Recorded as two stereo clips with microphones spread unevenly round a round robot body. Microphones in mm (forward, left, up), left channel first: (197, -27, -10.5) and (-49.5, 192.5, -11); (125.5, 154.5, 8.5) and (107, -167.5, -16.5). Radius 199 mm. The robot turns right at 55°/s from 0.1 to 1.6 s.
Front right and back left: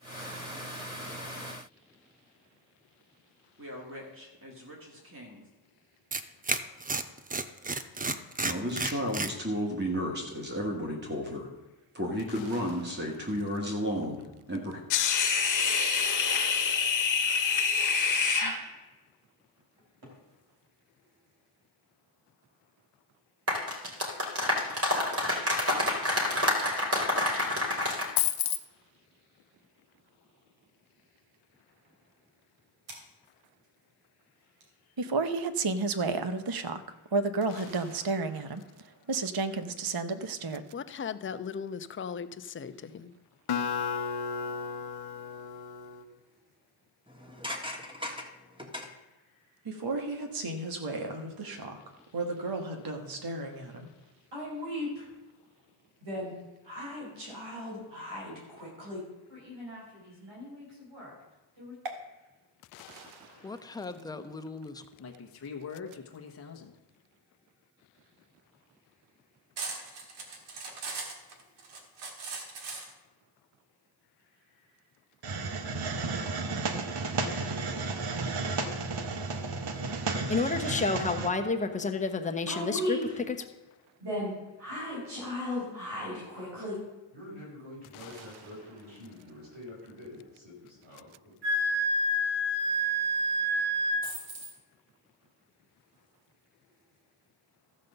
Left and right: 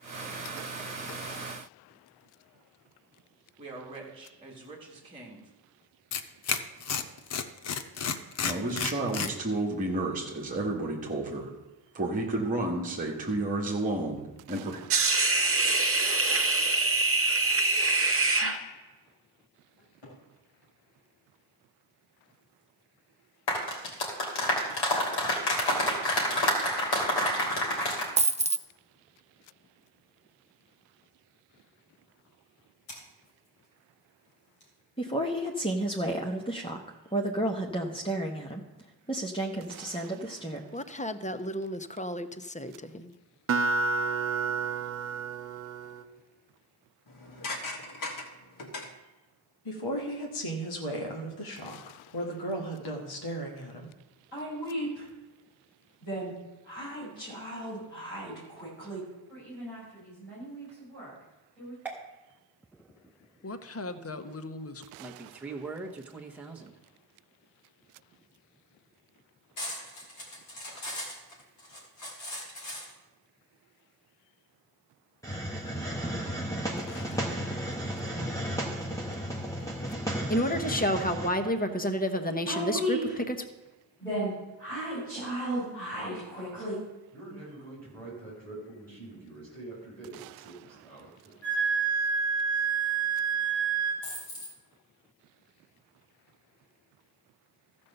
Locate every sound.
3.6 s a woman speaking: 165° right, 1.6 m
6.1 s tearing paper: 75° left, 0.7 m
8.5 s a man speaking: 160° right, 1.3 m
14.9 s a hiss: 50° right, 0.9 m
19.8 s a cupboard door: 120° left, 3.5 m
23.5 s a clap: 90° left, 3 m
28.2 s a dropped coin: 20° right, 0.6 m
32.9 s scissors: 130° left, 3 m
35.0 s a woman speaking: 165° left, 0.6 m
40.7 s a woman speaking: 15° left, 0.7 m
43.5 s a guitar: 45° right, 0.9 m
47.1 s dishes clattering: 60° left, 1.6 m
49.6 s a woman speaking: 125° left, 1.3 m
54.3 s a woman speaking: 155° left, 5 m
59.3 s a woman speaking: 170° left, 6.5 m
61.9 s a pop: straight behind, 0.8 m
63.4 s a woman speaking: 40° left, 0.9 m
65.0 s a man speaking: 15° right, 1.1 m
69.6 s cutlery clinking: 140° left, 1.7 m
75.2 s a hiss: 170° left, 0.5 m
80.3 s a woman speaking: 25° left, 1.1 m
82.5 s a woman speaking: 170° left, 5 m
87.1 s a man speaking: 170° left, 5 m
91.4 s a flute: 145° left, 3 m
94.0 s a dropped coin: 125° left, 4.5 m